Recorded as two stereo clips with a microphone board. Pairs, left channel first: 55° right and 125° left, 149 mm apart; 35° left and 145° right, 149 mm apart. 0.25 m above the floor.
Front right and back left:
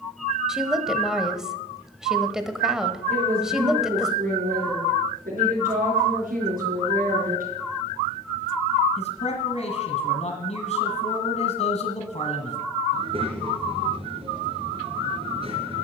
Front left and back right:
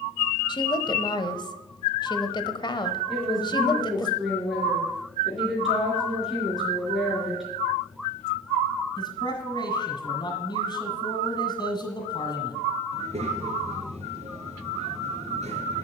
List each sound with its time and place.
0.5 s a woman speaking: 40° left, 1.2 m
3.1 s a woman speaking: 125° left, 4.5 m
9.0 s a man speaking: 20° right, 1.8 m
12.9 s a child speaking: 175° left, 4 m